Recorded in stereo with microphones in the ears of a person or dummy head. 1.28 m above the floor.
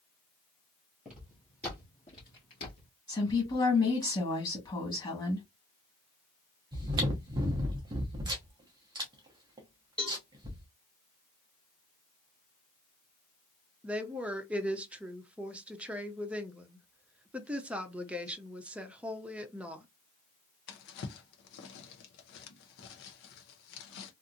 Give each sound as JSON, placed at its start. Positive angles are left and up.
{"t": 1.1, "sound": "footsteps", "side_deg": 0, "distance_m": 1.6}
{"t": 3.1, "sound": "a woman speaking", "side_deg": 30, "distance_m": 1.7}
{"t": 6.7, "sound": "chewing", "side_deg": -20, "distance_m": 0.7}
{"t": 10.0, "sound": "a cowbell", "side_deg": 10, "distance_m": 0.7}
{"t": 13.8, "sound": "a woman speaking", "side_deg": -10, "distance_m": 0.6}
{"t": 20.7, "sound": "a drawer", "side_deg": 55, "distance_m": 0.6}